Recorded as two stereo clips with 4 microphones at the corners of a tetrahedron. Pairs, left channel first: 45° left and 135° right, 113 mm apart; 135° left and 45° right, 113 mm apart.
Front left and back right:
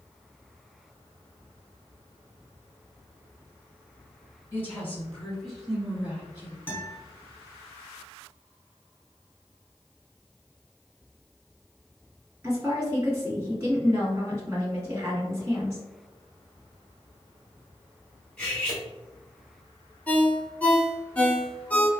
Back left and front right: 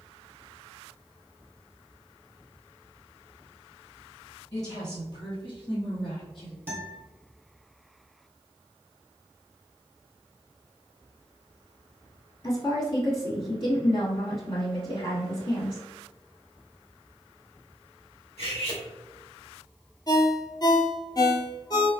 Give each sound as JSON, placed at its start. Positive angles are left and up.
{"t": 4.5, "sound": "a woman speaking", "azimuth_deg": 100, "distance_m": 1.4}
{"t": 6.7, "sound": "a guitar", "azimuth_deg": 90, "distance_m": 1.2}
{"t": 12.4, "sound": "a woman speaking", "azimuth_deg": 165, "distance_m": 2.0}
{"t": 18.4, "sound": "cutlery clinking", "azimuth_deg": 125, "distance_m": 1.9}
{"t": 20.1, "sound": "a ringtone", "azimuth_deg": 115, "distance_m": 0.6}